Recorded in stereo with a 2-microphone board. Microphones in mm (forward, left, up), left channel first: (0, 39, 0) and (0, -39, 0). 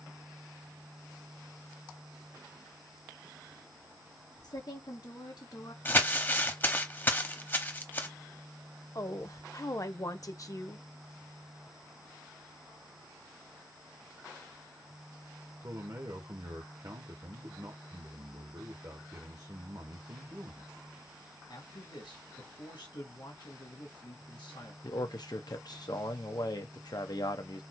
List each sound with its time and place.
4.4 s a woman speaking: 60° left (ahead or behind), 1.4 m
5.8 s crumpling: 25° left (ahead or behind), 0.8 m
8.9 s a woman speaking: 45° left (ahead or behind), 0.7 m
15.6 s a man speaking: 45° right (ahead or behind), 0.8 m
21.5 s a man speaking: 75° left (ahead or behind), 1.6 m
24.8 s a man speaking: 60° left (ahead or behind), 0.8 m